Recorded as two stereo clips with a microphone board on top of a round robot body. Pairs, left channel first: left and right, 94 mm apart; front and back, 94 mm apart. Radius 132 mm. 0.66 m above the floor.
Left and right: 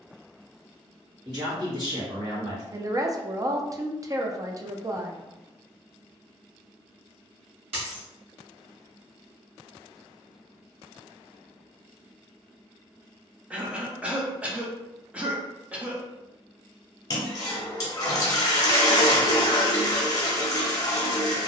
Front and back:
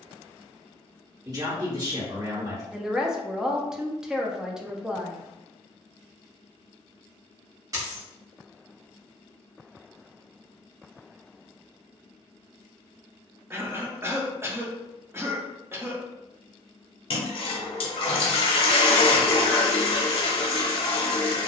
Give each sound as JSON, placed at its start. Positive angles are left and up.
{"t": 1.2, "sound": "a man speaking", "azimuth_deg": -130, "distance_m": 1.6}
{"t": 2.7, "sound": "a woman speaking", "azimuth_deg": -100, "distance_m": 0.6}
{"t": 7.7, "sound": "a dropped coin", "azimuth_deg": -120, "distance_m": 0.9}
{"t": 13.5, "sound": "a cough", "azimuth_deg": -150, "distance_m": 0.8}
{"t": 17.1, "sound": "a toilet flushing", "azimuth_deg": 35, "distance_m": 0.6}